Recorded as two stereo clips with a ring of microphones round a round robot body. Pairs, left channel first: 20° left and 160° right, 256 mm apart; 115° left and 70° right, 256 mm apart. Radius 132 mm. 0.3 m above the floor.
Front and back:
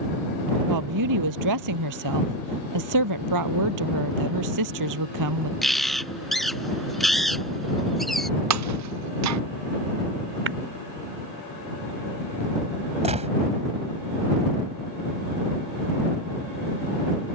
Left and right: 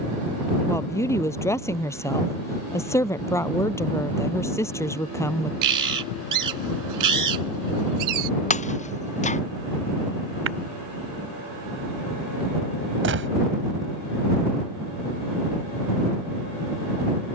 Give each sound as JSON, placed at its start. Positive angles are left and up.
{"t": 0.7, "sound": "a woman speaking", "azimuth_deg": -170}
{"t": 5.6, "sound": "a bird", "azimuth_deg": -65}
{"t": 8.5, "sound": "breaking glass", "azimuth_deg": 175}
{"t": 10.5, "sound": "tapping", "azimuth_deg": -110}
{"t": 13.0, "sound": "a gunshot", "azimuth_deg": -95}